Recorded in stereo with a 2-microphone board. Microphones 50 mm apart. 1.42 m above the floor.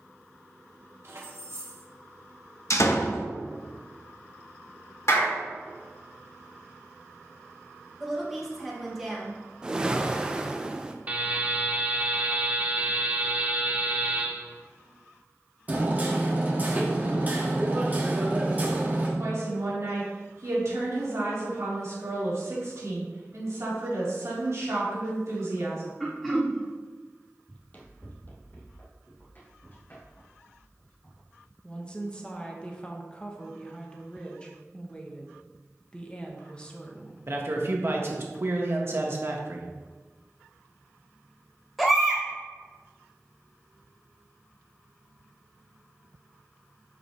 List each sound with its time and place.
1.0 s keys jangling: 50° right (ahead or behind), 2.0 m
2.7 s a door slam: 65° left (ahead or behind), 1.0 m
5.1 s a clap: 60° left (ahead or behind), 3 m
8.0 s a woman speaking: 5° right (ahead or behind), 3 m
9.6 s a whoosh: 15° right (ahead or behind), 0.6 m
11.1 s a buzzer: 25° right (ahead or behind), 1.1 m
15.7 s hammering: 30° right (ahead or behind), 1.6 m
19.2 s a woman speaking: 65° right (ahead or behind), 3.5 m
26.0 s throat clearing: 5° right (ahead or behind), 3.5 m
27.5 s running footsteps: 30° left (ahead or behind), 1.6 m; by 31.2 s 40° left (ahead or behind), 5 m
31.6 s a woman speaking: 20° left (ahead or behind), 1.3 m
37.3 s a man speaking: 50° right (ahead or behind), 1.4 m
41.8 s a baby crying: centre (ahead or behind), 2.5 m